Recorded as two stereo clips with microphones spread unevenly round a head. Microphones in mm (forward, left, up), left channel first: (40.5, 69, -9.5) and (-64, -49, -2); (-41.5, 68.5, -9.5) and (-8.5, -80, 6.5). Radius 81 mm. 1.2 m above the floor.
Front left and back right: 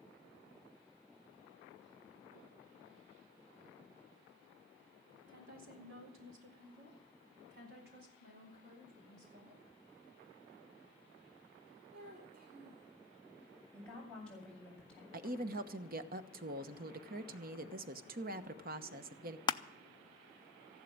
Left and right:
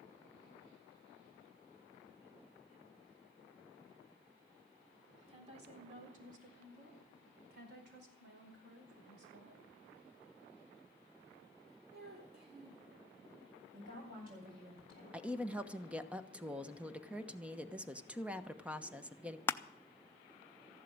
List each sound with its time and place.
5.3 s a woman speaking: 130° right, 4 m; by 9.6 s 80° right, 6.5 m
11.9 s a child speaking: 95° right, 2 m
13.7 s a woman speaking: 35° right, 8.5 m
15.1 s a woman speaking: 160° right, 1.1 m
19.5 s crushing: 60° left, 0.5 m